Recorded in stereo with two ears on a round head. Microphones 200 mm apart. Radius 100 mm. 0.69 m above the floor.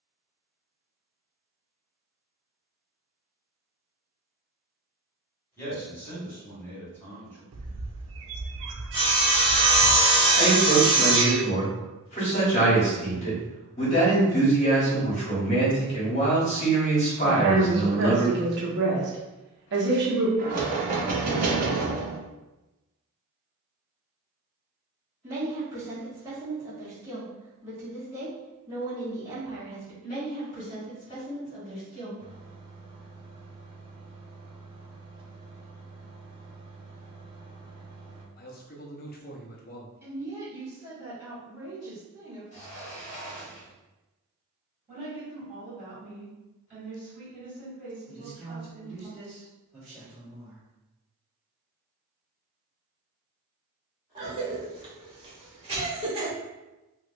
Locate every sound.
5.6 s a man speaking: 10° left (ahead or behind), 1.6 m
7.5 s a bird: 65° right (ahead or behind), 0.5 m
8.9 s sawing: 5° left (ahead or behind), 0.9 m
10.4 s a man speaking: 35° left (ahead or behind), 1.6 m
17.3 s a woman speaking: 50° right (ahead or behind), 0.9 m
20.4 s knocking: 40° right (ahead or behind), 0.7 m
25.2 s a woman speaking: 15° right (ahead or behind), 1.3 m
30.0 s a woman speaking: 35° left (ahead or behind), 1.9 m
32.2 s a microwave: 20° right (ahead or behind), 0.6 m
38.4 s a man speaking: 40° left (ahead or behind), 0.6 m
40.0 s a woman speaking: 15° right (ahead or behind), 1.7 m
42.5 s a sliding door: 35° left (ahead or behind), 0.9 m
44.9 s a woman speaking: 15° right (ahead or behind), 2.0 m
48.1 s a man speaking: 5° right (ahead or behind), 0.9 m
54.1 s a cough: 25° right (ahead or behind), 1.5 m